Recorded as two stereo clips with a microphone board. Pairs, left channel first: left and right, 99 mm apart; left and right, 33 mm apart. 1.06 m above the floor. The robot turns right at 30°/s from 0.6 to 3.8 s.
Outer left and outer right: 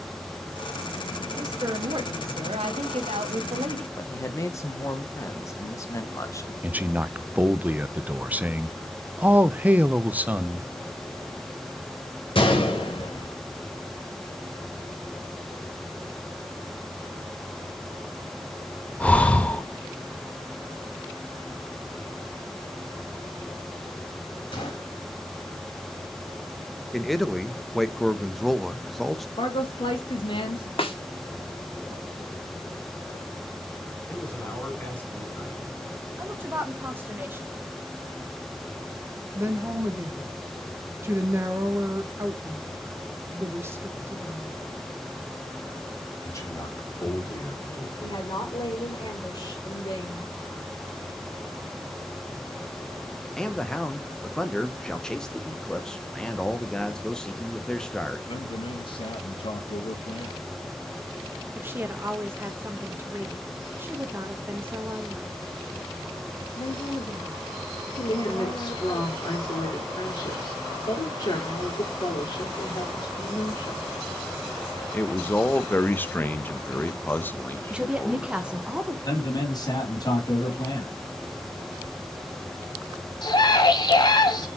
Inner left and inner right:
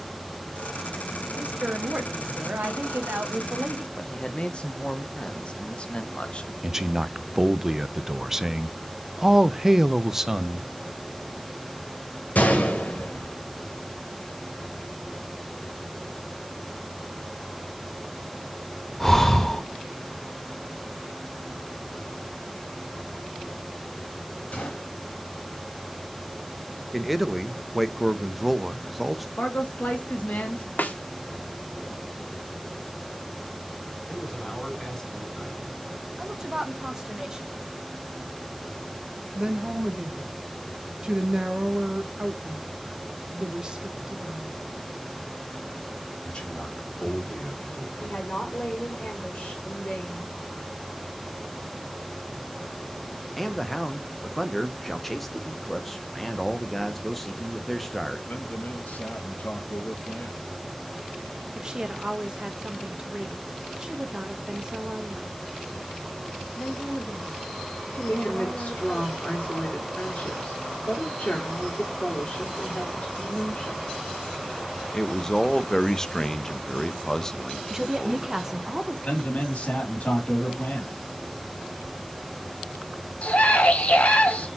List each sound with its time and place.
1.4 s a woman speaking: 140° right, 1.2 m; by 3.9 s 65° right, 1.2 m
4.0 s a man speaking: 30° left (ahead or behind), 0.9 m
6.6 s a man speaking: 15° right (ahead or behind), 0.5 m
12.3 s a gunshot: 60° left (ahead or behind), 1.8 m
19.0 s breathing: 15° left (ahead or behind), 0.8 m
24.5 s a gunshot: 55° left (ahead or behind), 3.5 m
26.9 s a man speaking: centre (ahead or behind), 0.7 m
29.4 s a man speaking: 60° left (ahead or behind), 2 m
30.8 s a snare drum: 65° left (ahead or behind), 1.3 m
34.1 s a man speaking: 15° left (ahead or behind), 4 m
36.2 s a woman speaking: 20° right (ahead or behind), 1.1 m
39.4 s a woman speaking: 25° right (ahead or behind), 1.1 m
46.2 s a man speaking: 35° left (ahead or behind), 3 m
48.0 s a woman speaking: 45° left (ahead or behind), 4 m
53.4 s a man speaking: 5° left (ahead or behind), 0.7 m
58.3 s a man speaking: 60° left (ahead or behind), 1.0 m
61.5 s a woman speaking: 20° right (ahead or behind), 1.0 m
66.6 s a woman speaking: 50° left (ahead or behind), 0.8 m
68.1 s a woman speaking: 45° left (ahead or behind), 3.5 m
74.9 s a man speaking: 20° left (ahead or behind), 0.5 m
77.7 s a woman speaking: 10° right (ahead or behind), 1.1 m
79.0 s a man speaking: 40° left (ahead or behind), 2.5 m
83.2 s a scream: 45° left (ahead or behind), 1.7 m